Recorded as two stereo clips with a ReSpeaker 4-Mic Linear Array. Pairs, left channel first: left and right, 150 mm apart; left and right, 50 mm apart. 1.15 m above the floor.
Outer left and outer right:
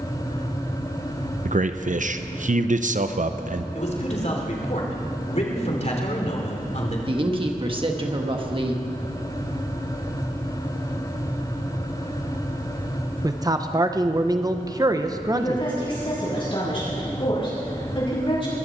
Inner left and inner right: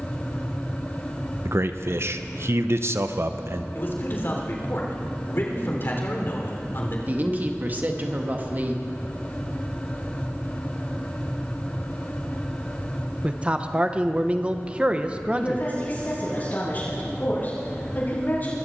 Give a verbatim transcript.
The great fish heaved itself up and... It was Kutuzov's report, written from Tatarinova on the... The innkeeper said to her roughly, with Top's barking were mingled curious grunting. The professor says in astonishment, of course, but congratulations.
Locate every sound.
1.4 s a man speaking: 60° right (ahead or behind), 0.8 m
3.8 s a man speaking: 50° left (ahead or behind), 3 m
7.1 s a woman speaking: 35° right (ahead or behind), 1.6 m
13.2 s a man speaking: 25° right (ahead or behind), 0.9 m
15.3 s a woman speaking: 40° left (ahead or behind), 8 m